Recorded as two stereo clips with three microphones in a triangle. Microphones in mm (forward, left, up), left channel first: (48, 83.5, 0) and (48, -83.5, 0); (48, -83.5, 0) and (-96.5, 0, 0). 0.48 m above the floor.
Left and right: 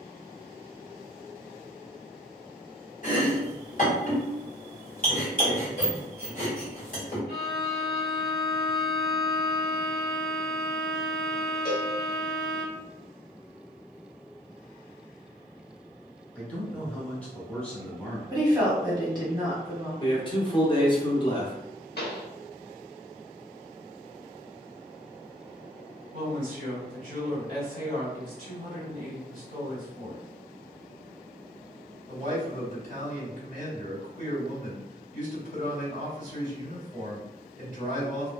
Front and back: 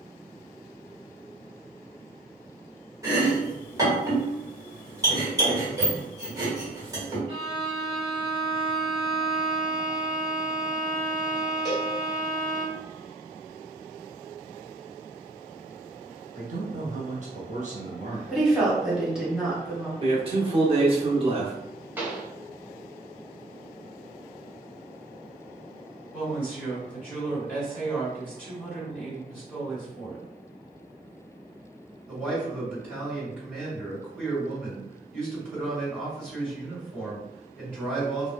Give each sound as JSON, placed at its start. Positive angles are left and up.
{"t": 3.0, "sound": "chopping", "azimuth_deg": 85, "distance_m": 1.5}
{"t": 7.3, "sound": "a violin", "azimuth_deg": 95, "distance_m": 0.8}
{"t": 11.7, "sound": "a cowbell", "azimuth_deg": 60, "distance_m": 1.6}
{"t": 16.4, "sound": "a man speaking", "azimuth_deg": 170, "distance_m": 1.0}
{"t": 18.3, "sound": "a woman speaking", "azimuth_deg": -125, "distance_m": 1.2}
{"t": 20.0, "sound": "a man speaking", "azimuth_deg": 125, "distance_m": 0.8}
{"t": 22.0, "sound": "a pop", "azimuth_deg": 75, "distance_m": 0.6}
{"t": 26.1, "sound": "a woman speaking", "azimuth_deg": 75, "distance_m": 2.0}
{"t": 32.1, "sound": "a man speaking", "azimuth_deg": 75, "distance_m": 1.9}